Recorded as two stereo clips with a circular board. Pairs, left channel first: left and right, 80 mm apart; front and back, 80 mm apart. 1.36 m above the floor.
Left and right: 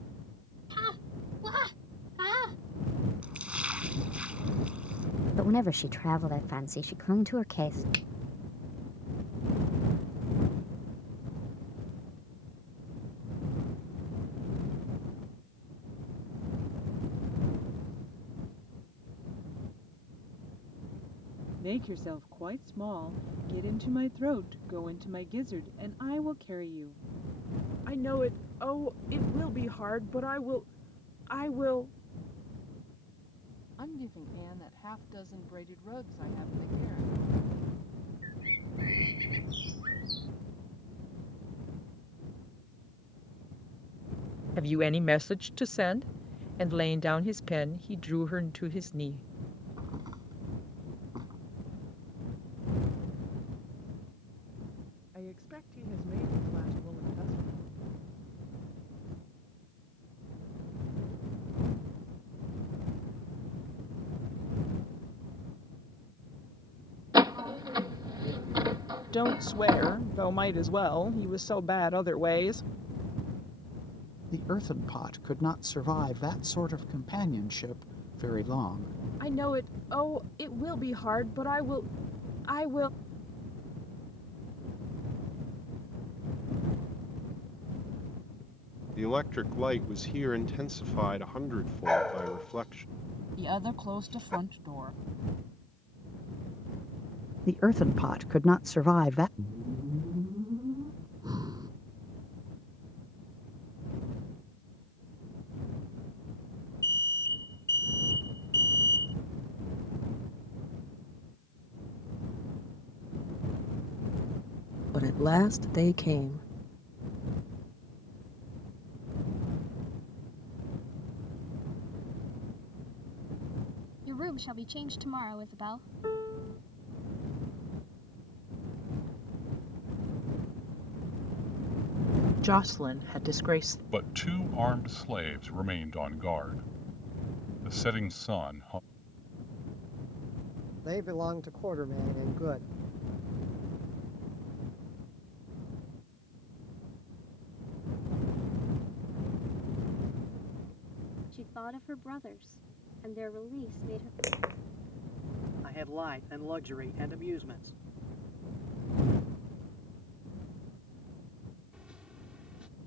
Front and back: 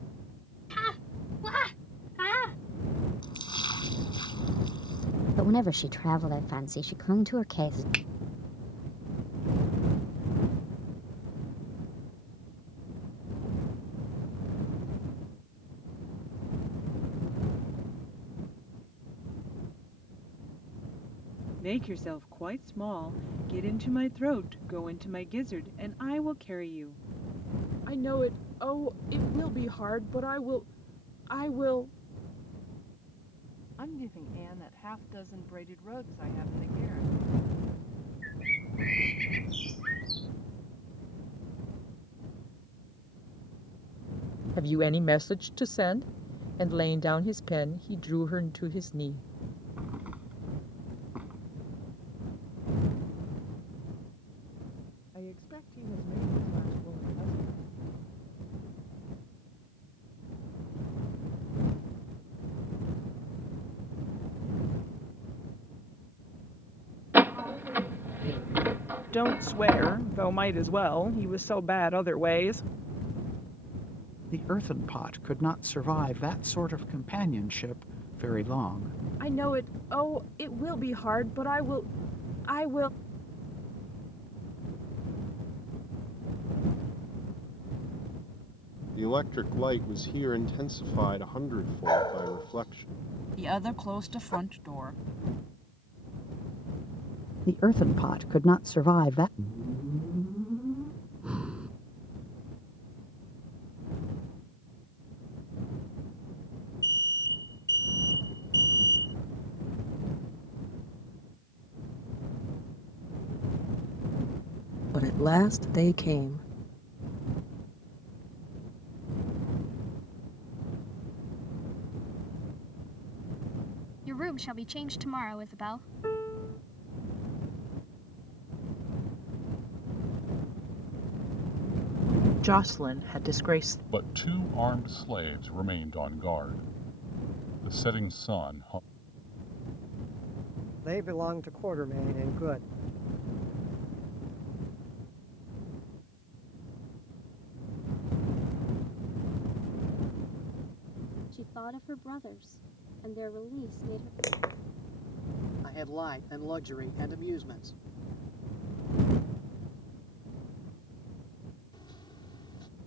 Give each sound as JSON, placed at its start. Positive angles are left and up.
{"t": 0.7, "sound": "a scream", "azimuth_deg": -85}
{"t": 3.2, "sound": "a splash", "azimuth_deg": -15}
{"t": 5.4, "sound": "a woman speaking", "azimuth_deg": 35}
{"t": 7.9, "sound": "a finger snap", "azimuth_deg": -105}
{"t": 21.6, "sound": "a woman speaking", "azimuth_deg": -85}
{"t": 27.9, "sound": "a woman speaking", "azimuth_deg": 35}
{"t": 33.8, "sound": "a woman speaking", "azimuth_deg": 60}
{"t": 38.2, "sound": "a bird", "azimuth_deg": -80}
{"t": 44.6, "sound": "a woman speaking", "azimuth_deg": 10}
{"t": 49.8, "sound": "a thud", "azimuth_deg": -110}
{"t": 55.1, "sound": "a woman speaking", "azimuth_deg": -10}
{"t": 67.1, "sound": "a door slam", "azimuth_deg": -120}
{"t": 69.1, "sound": "a woman speaking", "azimuth_deg": 65}
{"t": 74.3, "sound": "a woman speaking", "azimuth_deg": 70}
{"t": 79.2, "sound": "a woman speaking", "azimuth_deg": 55}
{"t": 89.0, "sound": "a man speaking", "azimuth_deg": 5}
{"t": 91.8, "sound": "a dog barking", "azimuth_deg": 5}
{"t": 93.4, "sound": "a woman speaking", "azimuth_deg": -95}
{"t": 97.5, "sound": "a woman speaking", "azimuth_deg": 0}
{"t": 99.4, "sound": "a whoosh", "azimuth_deg": -95}
{"t": 101.0, "sound": "breathing", "azimuth_deg": -105}
{"t": 106.8, "sound": "an alarm", "azimuth_deg": 40}
{"t": 114.9, "sound": "a woman speaking", "azimuth_deg": 45}
{"t": 124.1, "sound": "a woman speaking", "azimuth_deg": -95}
{"t": 126.0, "sound": "a piano", "azimuth_deg": -60}
{"t": 132.4, "sound": "a woman speaking", "azimuth_deg": -135}
{"t": 133.9, "sound": "a man speaking", "azimuth_deg": 0}
{"t": 140.8, "sound": "a man speaking", "azimuth_deg": -125}
{"t": 151.3, "sound": "a woman speaking", "azimuth_deg": 15}
{"t": 154.2, "sound": "crushing", "azimuth_deg": -45}
{"t": 155.6, "sound": "a man speaking", "azimuth_deg": -30}
{"t": 161.7, "sound": "a microwave", "azimuth_deg": -15}